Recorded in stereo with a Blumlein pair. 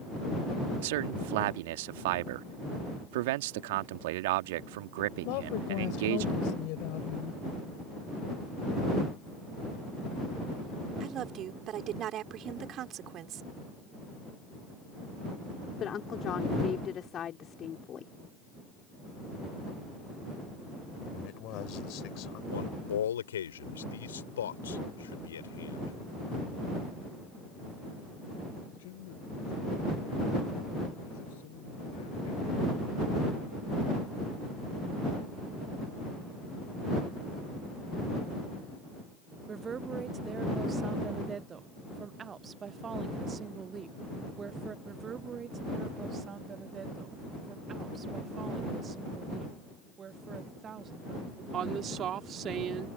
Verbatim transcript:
Certain flabbiness of fiber prevents the contemplated object from gripping Love him and engaging. I loved you, but I did not apprehend the consequence. But Uncle John waved it aside disdainfully. It was the sixth on all occasions these thoughts should be at hand. Reverberates there above San Benedetto, from Alps by falling in a single leap, where for reverberates there above San Benedetto, from Alps by falling in a single leap, where for a thousand. On the soft sand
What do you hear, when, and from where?
0.8 s a man speaking: 50° right
5.2 s a woman speaking: 45° left
11.0 s a woman speaking: 30° right
15.8 s a woman speaking: 25° left
21.1 s a man speaking: 40° left
22.5 s a man speaking: 65° left
28.7 s a man speaking: 55° left
39.5 s a woman speaking: 20° right
44.9 s a woman speaking: 25° right
51.5 s a woman speaking: 30° right